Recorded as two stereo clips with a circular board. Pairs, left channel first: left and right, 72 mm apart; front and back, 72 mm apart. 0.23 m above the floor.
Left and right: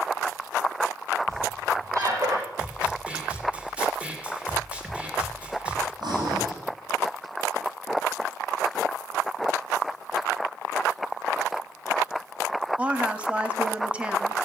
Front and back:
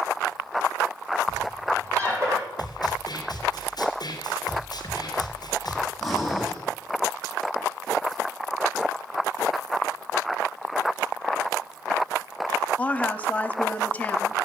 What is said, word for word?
Our house lies beyond the town.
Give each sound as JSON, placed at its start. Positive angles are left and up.
{"t": 1.3, "sound": "a squeak", "azimuth_deg": -135, "distance_m": 6.0}
{"t": 2.6, "sound": "a snare drum", "azimuth_deg": -15, "distance_m": 2.5}
{"t": 6.0, "sound": "breathing", "azimuth_deg": -90, "distance_m": 6.5}
{"t": 12.8, "sound": "a woman speaking", "azimuth_deg": -45, "distance_m": 1.0}